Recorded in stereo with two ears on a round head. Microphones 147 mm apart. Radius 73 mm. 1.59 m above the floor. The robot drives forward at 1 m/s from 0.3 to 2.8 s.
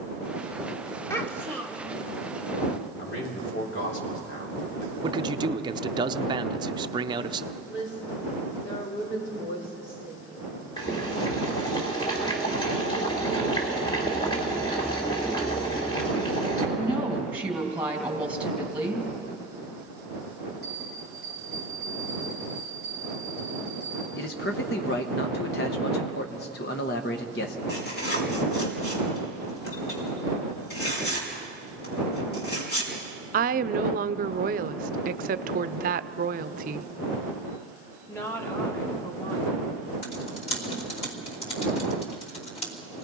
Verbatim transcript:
I'm reading the four Gospels now. What could you do against a dozen bandits who spring out of some... Listen, there are women's voices singing. No, she replied almost timidly. It is perfectly right not to attach much importance to unelaborated guessing. I am no longer royalist, except toward that royalty. Not I, for one.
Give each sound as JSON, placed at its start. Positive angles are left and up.
{"t": 1.1, "sound": "a child speaking", "side_deg": 15, "distance_m": 1.3}
{"t": 3.0, "sound": "a man speaking", "side_deg": 80, "distance_m": 3.5}
{"t": 5.0, "sound": "a man speaking", "side_deg": -25, "distance_m": 0.6}
{"t": 7.5, "sound": "a woman speaking", "side_deg": 90, "distance_m": 5.5}
{"t": 10.8, "sound": "boiling", "side_deg": 30, "distance_m": 2.5}
{"t": 16.8, "sound": "a woman speaking", "side_deg": -10, "distance_m": 2.5}
{"t": 20.6, "sound": "a bell", "side_deg": 65, "distance_m": 9.0}
{"t": 24.2, "sound": "a man speaking", "side_deg": 65, "distance_m": 1.1}
{"t": 27.7, "sound": "tearing paper", "side_deg": 65, "distance_m": 5.0}
{"t": 33.3, "sound": "a woman speaking", "side_deg": -55, "distance_m": 0.5}
{"t": 38.1, "sound": "a woman speaking", "side_deg": 15, "distance_m": 1.6}
{"t": 40.0, "sound": "typing on a keyboard", "side_deg": 40, "distance_m": 3.0}